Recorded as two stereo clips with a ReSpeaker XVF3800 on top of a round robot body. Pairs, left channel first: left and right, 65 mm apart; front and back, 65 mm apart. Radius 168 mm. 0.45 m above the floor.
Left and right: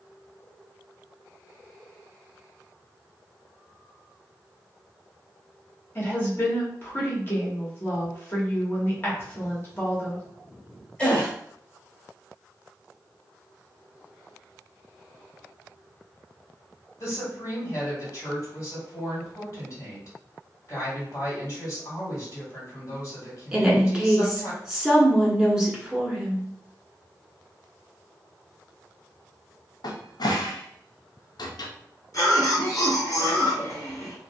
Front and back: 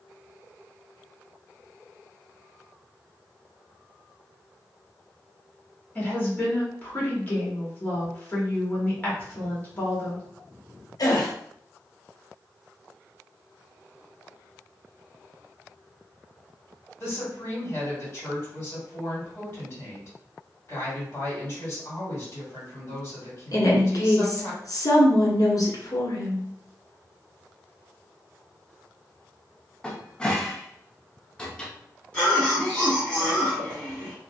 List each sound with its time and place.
6.0 s a woman speaking: 50° left, 1.7 m
11.0 s a gasp: 15° left, 1.4 m
17.0 s a woman speaking: 55° left, 1.7 m
23.5 s a woman speaking: 5° right, 1.5 m
29.8 s a cupboard door: 75° left, 0.5 m
32.1 s a cough: 70° left, 1.6 m